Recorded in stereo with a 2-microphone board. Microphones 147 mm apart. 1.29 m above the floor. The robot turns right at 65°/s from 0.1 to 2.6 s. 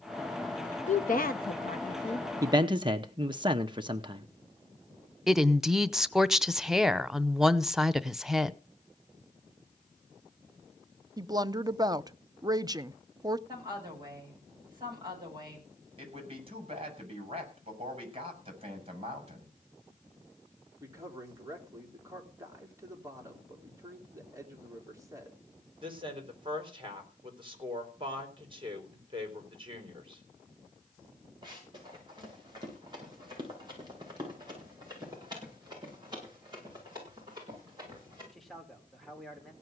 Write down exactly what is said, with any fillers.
He bad sometimes, He bent his head and was silent for some time. It indeed scorched his hair on one side of his head. He blundered about, raging, or some other way, some other way. It would be too bad to be wrecked before we got to Phantom Mountain. Recovering directly, the cart dived to the bottom, but returning to the edge of the river said, This ended the first half with the score five to two in favor of the juniors. How we are to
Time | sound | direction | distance
0.9 | a woman speaking | 55° left (ahead or behind) | 0.8 m
2.4 | a man speaking | 20° right (ahead or behind) | 0.8 m
5.3 | a woman speaking | 5° right (ahead or behind) | 0.8 m
11.2 | a woman speaking | 25° right (ahead or behind) | 0.6 m
13.5 | a woman speaking | 30° right (ahead or behind) | 9.5 m
16.0 | a man speaking | 40° right (ahead or behind) | 6.5 m
20.8 | a man speaking | 20° right (ahead or behind) | 4 m
25.8 | a woman speaking | 35° right (ahead or behind) | 4 m
31.4 | running footsteps | 30° right (ahead or behind) | 6 m
38.3 | a man speaking | centre (ahead or behind) | 5 m